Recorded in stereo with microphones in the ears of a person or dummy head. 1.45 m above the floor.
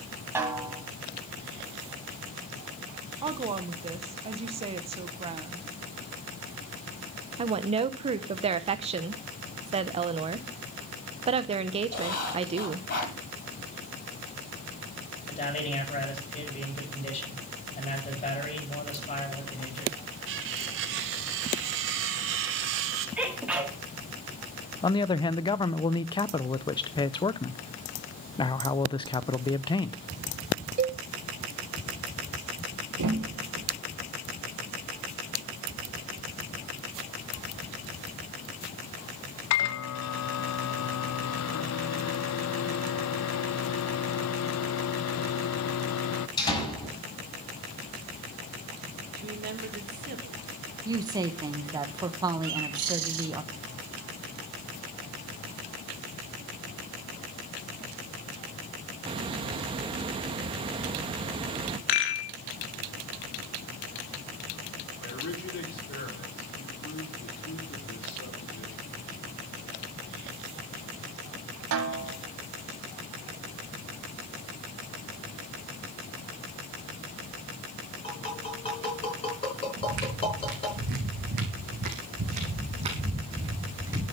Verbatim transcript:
I'll go on with this, as you say it's so grand. I want no proof of their affection, said Eleanor, but of their engagement, I do. The dilating apparatus appeared to be in good condition, and neither the battery nor the spiral had been injured. On the other hand, the government will need capital with which to pay its workmen. Now, how will this capital be obtained? You say things that, for folly and absurdity, are... By rigid experiments, he proved the truth of this supposition.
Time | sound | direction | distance
0.3 | a snare drum | 10° right (ahead or behind) | 2.5 m
3.2 | a woman speaking | 30° right (ahead or behind) | 1.2 m
7.4 | a woman speaking | 30° right (ahead or behind) | 0.9 m
11.9 | writing | 45° left (ahead or behind) | 7 m
15.3 | a man speaking | 30° left (ahead or behind) | 6.5 m
20.3 | cutlery clinking | 50° right (ahead or behind) | 1.0 m
23.2 | a sneeze | 10° right (ahead or behind) | 3 m
24.8 | a man speaking | 25° left (ahead or behind) | 0.5 m
30.8 | a cowbell | 45° right (ahead or behind) | 1.1 m
33.0 | a thud | 65° right (ahead or behind) | 3 m
39.5 | a microwave | 65° left (ahead or behind) | 0.6 m
46.4 | a door slam | 20° left (ahead or behind) | 6.5 m
49.1 | a woman speaking | 55° right (ahead or behind) | 2.5 m
50.9 | a woman speaking | 25° right (ahead or behind) | 1.2 m
52.4 | a bird | 60° right (ahead or behind) | 3.5 m
59.1 | a hiss | 30° right (ahead or behind) | 1.1 m
61.9 | a rattle | 35° left (ahead or behind) | 1.1 m
65.0 | a man speaking | 60° left (ahead or behind) | 4.5 m
71.7 | a snare drum | 60° right (ahead or behind) | 1.8 m
78.0 | tapping | 25° left (ahead or behind) | 5.5 m
79.8 | footsteps | 65° right (ahead or behind) | 3.5 m